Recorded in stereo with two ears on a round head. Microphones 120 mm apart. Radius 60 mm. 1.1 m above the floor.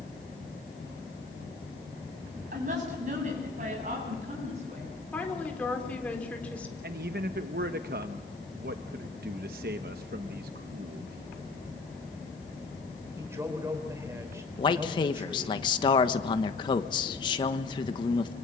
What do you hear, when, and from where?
2.5 s a woman speaking: 65° right (ahead or behind), 8 m; by 4.8 s 55° right (ahead or behind), 10.5 m
5.1 s a woman speaking: 10° left (ahead or behind), 4 m
6.8 s a man speaking: 75° right (ahead or behind), 1.0 m
13.2 s a man speaking: 20° right (ahead or behind), 3.5 m
14.6 s a man speaking: 35° left (ahead or behind), 1.4 m